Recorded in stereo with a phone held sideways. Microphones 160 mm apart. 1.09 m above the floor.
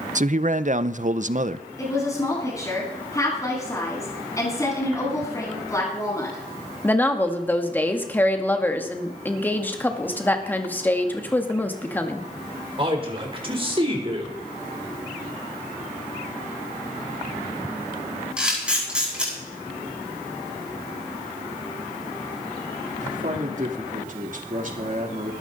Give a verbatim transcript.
So he ran down and told his mother. It was a small picture, half life-size, and set in an oval frame of black walnut. The novels of those days carried lovers and engaged couples to that kind of stage, which was the most becoming. I'd like to see him. I find it difficult to express my admiration.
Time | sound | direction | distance
0.1 | a man speaking | 50° right (ahead or behind) | 0.6 m
1.8 | a woman speaking | 20° left (ahead or behind) | 10 m
6.8 | a woman speaking | 10° left (ahead or behind) | 1.4 m
12.8 | a man speaking | 35° right (ahead or behind) | 3 m
18.4 | a camera shutter | 5° right (ahead or behind) | 10 m
23.0 | a man speaking | 55° right (ahead or behind) | 3 m